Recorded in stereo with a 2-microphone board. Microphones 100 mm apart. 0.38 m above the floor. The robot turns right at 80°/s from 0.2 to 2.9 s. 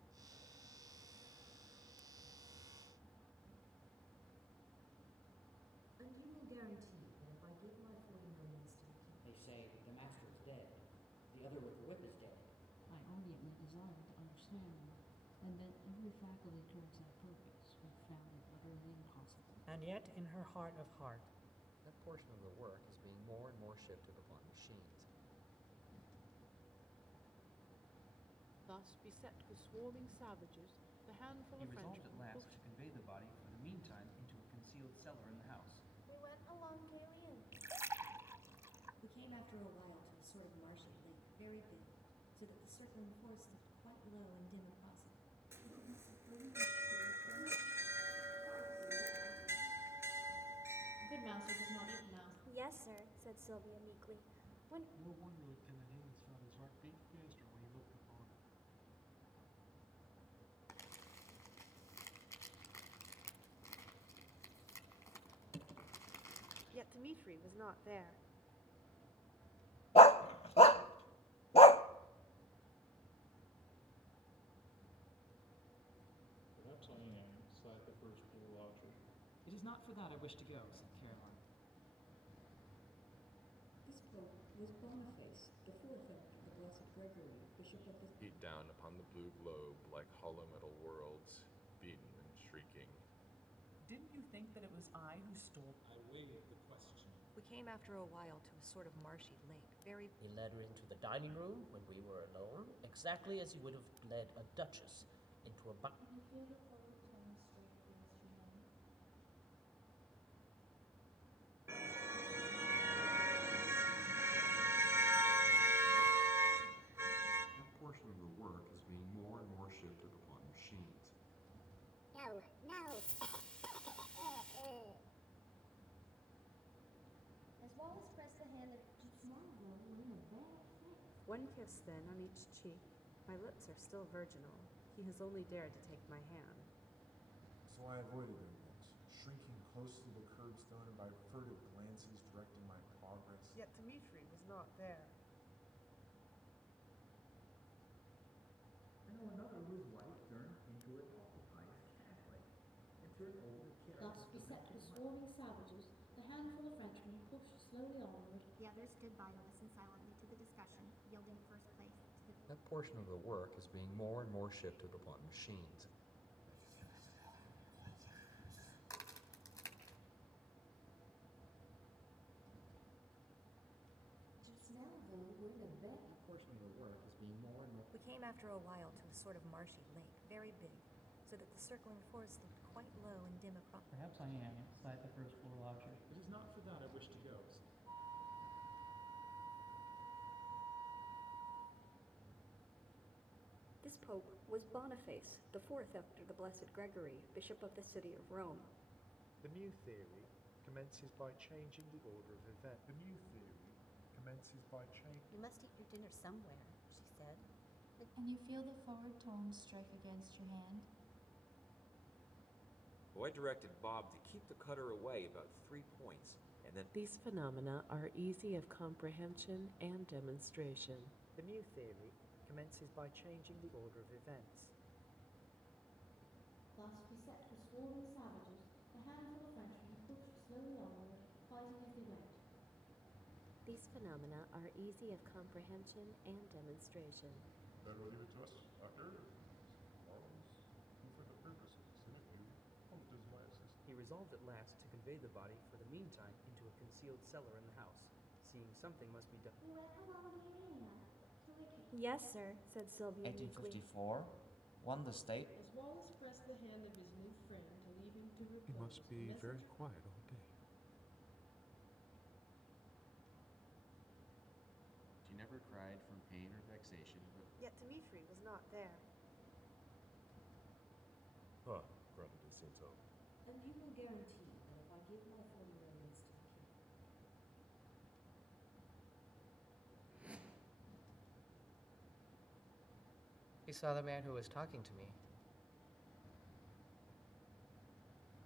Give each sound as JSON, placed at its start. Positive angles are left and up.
{"t": 6.0, "sound": "a woman speaking", "side_deg": -35, "distance_m": 4.5}
{"t": 9.2, "sound": "a man speaking", "side_deg": 70, "distance_m": 9.0}
{"t": 12.9, "sound": "a woman speaking", "side_deg": 60, "distance_m": 3.0}
{"t": 19.7, "sound": "a man speaking", "side_deg": -5, "distance_m": 1.4}
{"t": 21.8, "sound": "a man speaking", "side_deg": -40, "distance_m": 1.4}
{"t": 28.7, "sound": "a woman speaking", "side_deg": -10, "distance_m": 0.9}
{"t": 31.6, "sound": "a man speaking", "side_deg": 15, "distance_m": 2.5}
{"t": 36.1, "sound": "a woman speaking", "side_deg": 45, "distance_m": 1.9}
{"t": 37.5, "sound": "a splash", "side_deg": -25, "distance_m": 0.5}
{"t": 39.0, "sound": "a woman speaking", "side_deg": 70, "distance_m": 7.0}
{"t": 45.5, "sound": "a chime", "side_deg": -25, "distance_m": 1.9}
{"t": 51.0, "sound": "a woman speaking", "side_deg": 5, "distance_m": 8.5}
{"t": 52.5, "sound": "a woman speaking", "side_deg": -25, "distance_m": 1.6}
{"t": 55.0, "sound": "a man speaking", "side_deg": -10, "distance_m": 2.5}
{"t": 60.7, "sound": "crumpling", "side_deg": 30, "distance_m": 2.5}
{"t": 66.7, "sound": "a woman speaking", "side_deg": -15, "distance_m": 0.8}
{"t": 70.0, "sound": "a dog barking", "side_deg": 85, "distance_m": 0.5}
{"t": 76.6, "sound": "a man speaking", "side_deg": 65, "distance_m": 9.0}
{"t": 79.5, "sound": "a man speaking", "side_deg": 65, "distance_m": 3.0}
{"t": 83.9, "sound": "a woman speaking", "side_deg": 50, "distance_m": 8.0}
{"t": 88.2, "sound": "a man speaking", "side_deg": 15, "distance_m": 1.2}
{"t": 93.8, "sound": "a woman speaking", "side_deg": -25, "distance_m": 1.9}
{"t": 95.8, "sound": "a man speaking", "side_deg": -65, "distance_m": 5.0}
{"t": 97.4, "sound": "a woman speaking", "side_deg": 10, "distance_m": 0.9}
{"t": 100.2, "sound": "a man speaking", "side_deg": -50, "distance_m": 1.5}
{"t": 106.0, "sound": "a woman speaking", "side_deg": -70, "distance_m": 9.5}
{"t": 111.7, "sound": "a car horn", "side_deg": -25, "distance_m": 2.5}
{"t": 117.6, "sound": "a man speaking", "side_deg": 30, "distance_m": 3.5}
{"t": 122.1, "sound": "a cough", "side_deg": 10, "distance_m": 1.0}
{"t": 127.6, "sound": "a woman speaking", "side_deg": -45, "distance_m": 2.5}
{"t": 128.9, "sound": "a woman speaking", "side_deg": -65, "distance_m": 3.5}
{"t": 131.3, "sound": "a woman speaking", "side_deg": 30, "distance_m": 1.1}
{"t": 137.7, "sound": "a man speaking", "side_deg": -45, "distance_m": 2.0}
{"t": 143.5, "sound": "a woman speaking", "side_deg": 20, "distance_m": 1.5}
{"t": 149.1, "sound": "a man speaking", "side_deg": 25, "distance_m": 6.0}
{"t": 154.0, "sound": "a woman speaking", "side_deg": 60, "distance_m": 7.0}
{"t": 158.6, "sound": "a woman speaking", "side_deg": -25, "distance_m": 3.5}
{"t": 162.5, "sound": "a man speaking", "side_deg": 40, "distance_m": 1.6}
{"t": 166.5, "sound": "whispering", "side_deg": -35, "distance_m": 2.5}
{"t": 168.9, "sound": "a crack", "side_deg": 35, "distance_m": 3.0}
{"t": 174.4, "sound": "a woman speaking", "side_deg": -35, "distance_m": 9.5}
{"t": 176.1, "sound": "a man speaking", "side_deg": -75, "distance_m": 4.5}
{"t": 177.9, "sound": "a woman speaking", "side_deg": -25, "distance_m": 1.4}
{"t": 183.9, "sound": "a man speaking", "side_deg": -15, "distance_m": 2.5}
{"t": 186.1, "sound": "a man speaking", "side_deg": -60, "distance_m": 4.5}
{"t": 187.9, "sound": "a flute", "side_deg": -40, "distance_m": 3.0}
{"t": 193.8, "sound": "a woman speaking", "side_deg": -20, "distance_m": 1.2}
{"t": 199.4, "sound": "a man speaking", "side_deg": -10, "distance_m": 1.1}
{"t": 202.9, "sound": "a man speaking", "side_deg": 25, "distance_m": 1.9}
{"t": 205.3, "sound": "a woman speaking", "side_deg": 35, "distance_m": 1.2}
{"t": 208.2, "sound": "a woman speaking", "side_deg": -50, "distance_m": 2.5}
{"t": 213.2, "sound": "a man speaking", "side_deg": 20, "distance_m": 1.1}
{"t": 216.9, "sound": "a woman speaking", "side_deg": -20, "distance_m": 0.8}
{"t": 221.4, "sound": "a man speaking", "side_deg": -25, "distance_m": 1.0}
{"t": 226.8, "sound": "a woman speaking", "side_deg": 40, "distance_m": 8.5}
{"t": 233.7, "sound": "a woman speaking", "side_deg": -25, "distance_m": 0.9}
{"t": 237.7, "sound": "a man speaking", "side_deg": -50, "distance_m": 2.5}
{"t": 243.9, "sound": "a man speaking", "side_deg": -30, "distance_m": 1.2}
{"t": 249.6, "sound": "a woman speaking", "side_deg": -50, "distance_m": 5.0}
{"t": 251.9, "sound": "a woman speaking", "side_deg": -20, "distance_m": 0.9}
{"t": 253.2, "sound": "a man speaking", "side_deg": 65, "distance_m": 1.8}
{"t": 255.6, "sound": "a woman speaking", "side_deg": 75, "distance_m": 4.5}
{"t": 258.7, "sound": "a man speaking", "side_deg": 0, "distance_m": 0.8}
{"t": 265.2, "sound": "a man speaking", "side_deg": 5, "distance_m": 2.5}
{"t": 267.6, "sound": "a woman speaking", "side_deg": -25, "distance_m": 1.1}
{"t": 271.6, "sound": "a man speaking", "side_deg": -20, "distance_m": 1.1}
{"t": 273.5, "sound": "a woman speaking", "side_deg": 80, "distance_m": 7.5}
{"t": 280.1, "sound": "a whoosh", "side_deg": -15, "distance_m": 2.5}
{"t": 283.7, "sound": "a man speaking", "side_deg": 0, "distance_m": 1.1}